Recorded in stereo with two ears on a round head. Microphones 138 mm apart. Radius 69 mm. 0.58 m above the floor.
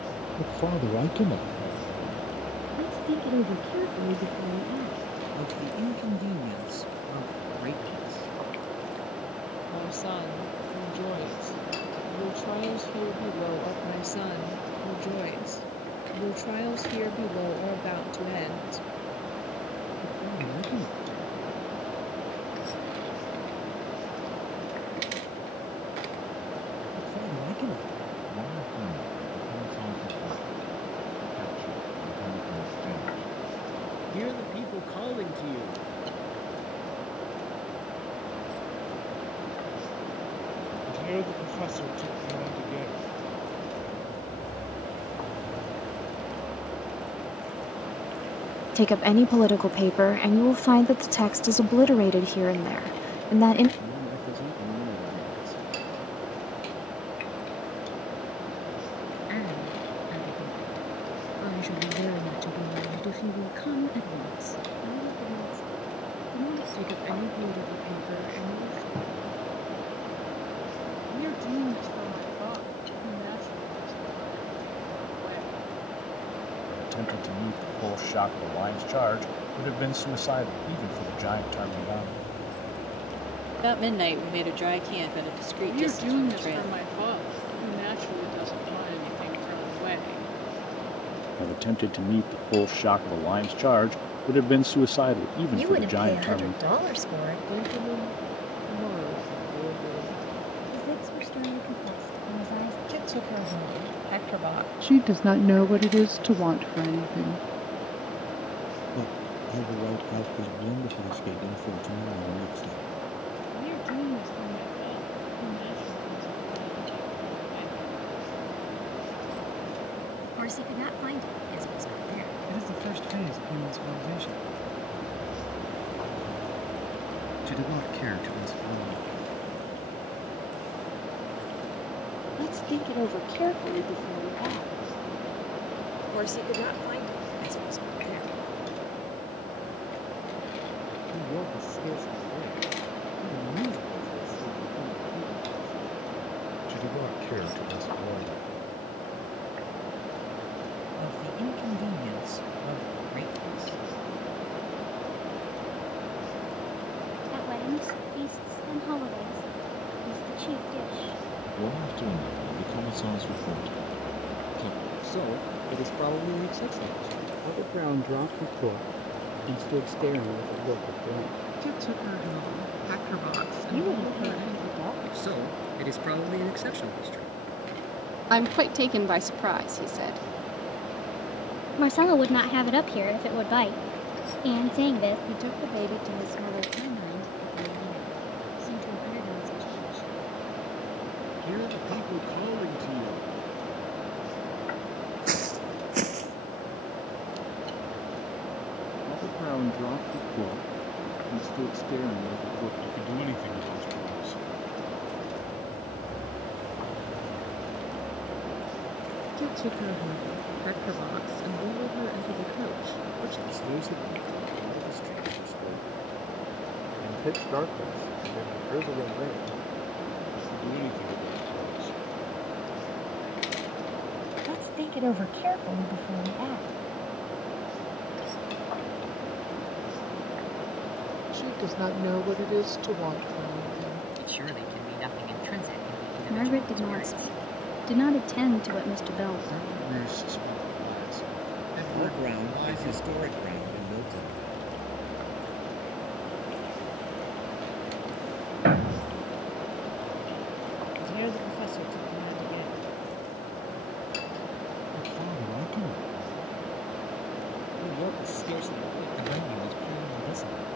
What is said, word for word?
What farther I cannot go. Let's think it over carefully before we act. Of the inconvenience of greatness. My son, rejoice. Your trials here below are my son, rejoice. Your trials here below are about to end. What farther I cannot go. What farther I cannot go. One of them depends on his life. Capture inheritance finished. Hear the people calling to you. And hear the professor took command again. Take up any political paper, and you will find that the text is obliterated here and there, and that in metamorphism and mineral veins. And, added the knight, I shall be very much obliged if you will come at once. Why did the knight stop? The moment take up any political paper, and you will. Near doom is from my father. He naturally takes delight in things their own way. But attempting to meet the full shock of the lion's charge would have been suicidal, even for the giant Tarmangani. About midnight, we made a dry camp at a discreet Near distance from the trail. Near doom is from my father, who naturally doesn't mind things their own way. Have attempted to meet the full shock of a lion's charge would have been suicidal, even you for the giant Tarmangani. You wouldn't pay a hundred dollars for it. Gentlemen, tomorrow is your day. His lips were sternly compressed, and his eyes... Kit took her home, packed her box. She does not know what it is to want for anything. Look, I will write out his wonderful escape in full tomorrow or next day. Near doom is from my father, who naturally doesn't mind things their own way. Of course, he could not find it, as it was not there. It is the first phase of human civilization. She did not care to ask why. Let's think it over carefully before we act. Of course, he could not find it, as it was not there. New York is scarcely awake. Even newsboys are asleep before my fingertips. She did not care to ask why. Of the inconvenience of greatness. At weddings, feasts, and holidays, it is the chief dish. One after another, the commissars reported. Come, so it is probably an exceptionalist. Father Brown dropped his book and stood staring with a look of blank. Kit took her home, packed her box, and you wouldn't pay a hundred dollars. So it is probably an exceptionally true. I'm quite taken by surprise, he said. Marcella would not have it up here if it would bite. And saying this, he took the baby to his mother's behind a gay hand. Seemed to have undergone some change. Hear the people calling to you. Father Brown dropped his book and stood staring with a look. You can do anything with those boys. Kit took her home, packed her box, and bundled her into the coach, which the snows had melted and all the streets were swollen. In pitch darkness and in the drizzling rain, you could do anything with those boys. Let's think it over carefully before we act. She does not know what it is to want for anything. It surely can be nothing intrinsic in the individual Margaret did not speak, did not attend to what Mister Bell... Doctor Bruce spoke at last. Edward, all ground is historic ground in Milton. And here the professor took command again. What farther I cannot go. New York is scarcely awake. The remedy was pure mendicity.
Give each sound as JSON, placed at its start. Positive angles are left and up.
{"t": 0.4, "sound": "a man speaking", "side_deg": 35}
{"t": 2.8, "sound": "a woman speaking", "side_deg": -85}
{"t": 5.3, "sound": "a woman speaking", "side_deg": -70}
{"t": 9.7, "sound": "a woman speaking", "side_deg": 35}
{"t": 13.8, "sound": "a woman speaking", "side_deg": 40}
{"t": 20.0, "sound": "a man speaking", "side_deg": 70}
{"t": 26.9, "sound": "a man speaking", "side_deg": -45}
{"t": 28.3, "sound": "a man speaking", "side_deg": -10}
{"t": 34.1, "sound": "a man speaking", "side_deg": 5}
{"t": 40.9, "sound": "a man speaking", "side_deg": -5}
{"t": 48.8, "sound": "a woman speaking", "side_deg": 15}
{"t": 53.8, "sound": "a man speaking", "side_deg": -50}
{"t": 59.3, "sound": "a woman speaking", "side_deg": 80}
{"t": 64.8, "sound": "a woman speaking", "side_deg": 70}
{"t": 66.7, "sound": "a woman speaking", "side_deg": -80}
{"t": 69.0, "sound": "a cupboard door", "side_deg": -15}
{"t": 71.1, "sound": "a woman speaking", "side_deg": -20}
{"t": 76.7, "sound": "a man speaking", "side_deg": 25}
{"t": 83.6, "sound": "a woman speaking", "side_deg": -45}
{"t": 85.6, "sound": "a woman speaking", "side_deg": -55}
{"t": 91.4, "sound": "a man speaking", "side_deg": 30}
{"t": 95.5, "sound": "a woman speaking", "side_deg": -70}
{"t": 97.5, "sound": "a woman speaking", "side_deg": -20}
{"t": 100.7, "sound": "a woman speaking", "side_deg": 65}
{"t": 102.9, "sound": "a woman speaking", "side_deg": -45}
{"t": 104.8, "sound": "a woman speaking", "side_deg": -10}
{"t": 109.0, "sound": "a man speaking", "side_deg": 45}
{"t": 113.5, "sound": "a woman speaking", "side_deg": 45}
{"t": 120.2, "sound": "a woman speaking", "side_deg": -80}
{"t": 122.5, "sound": "a man speaking", "side_deg": -50}
{"t": 127.5, "sound": "a man speaking", "side_deg": 75}
{"t": 132.4, "sound": "a woman speaking", "side_deg": 25}
{"t": 136.0, "sound": "a woman speaking", "side_deg": 50}
{"t": 141.1, "sound": "a man speaking", "side_deg": 20}
{"t": 146.7, "sound": "a man speaking", "side_deg": 55}
{"t": 151.0, "sound": "a woman speaking", "side_deg": -55}
{"t": 157.3, "sound": "a woman speaking", "side_deg": -10}
{"t": 161.6, "sound": "a man speaking", "side_deg": 30}
{"t": 164.9, "sound": "a man speaking", "side_deg": 45}
{"t": 167.4, "sound": "a man speaking", "side_deg": -55}
{"t": 171.6, "sound": "a woman speaking", "side_deg": -80}
{"t": 173.7, "sound": "a woman speaking", "side_deg": -15}
{"t": 175.0, "sound": "a man speaking", "side_deg": -80}
{"t": 178.3, "sound": "a woman speaking", "side_deg": -25}
{"t": 181.8, "sound": "a woman speaking", "side_deg": 35}
{"t": 185.3, "sound": "a woman speaking", "side_deg": -25}
{"t": 186.8, "sound": "a woman speaking", "side_deg": 45}
{"t": 191.4, "sound": "a man speaking", "side_deg": -75}
{"t": 195.3, "sound": "footsteps", "side_deg": -55}
{"t": 199.1, "sound": "a man speaking", "side_deg": 20}
{"t": 202.8, "sound": "a man speaking", "side_deg": 45}
{"t": 209.4, "sound": "a woman speaking", "side_deg": -25}
{"t": 213.5, "sound": "a man speaking", "side_deg": -80}
{"t": 217.0, "sound": "a man speaking", "side_deg": -15}
{"t": 220.4, "sound": "a man speaking", "side_deg": 75}
{"t": 224.5, "sound": "a woman speaking", "side_deg": -15}
{"t": 231.3, "sound": "a woman speaking", "side_deg": -25}
{"t": 234.2, "sound": "a man speaking", "side_deg": -10}
{"t": 236.3, "sound": "a woman speaking", "side_deg": 5}
{"t": 239.5, "sound": "a man speaking", "side_deg": -65}
{"t": 241.9, "sound": "a man speaking", "side_deg": -60}
{"t": 248.7, "sound": "a thud", "side_deg": -70}
{"t": 251.0, "sound": "a man speaking", "side_deg": 30}
{"t": 254.9, "sound": "a man speaking", "side_deg": -35}
{"t": 257.8, "sound": "a man speaking", "side_deg": 45}
{"t": 259.2, "sound": "a man speaking", "side_deg": 45}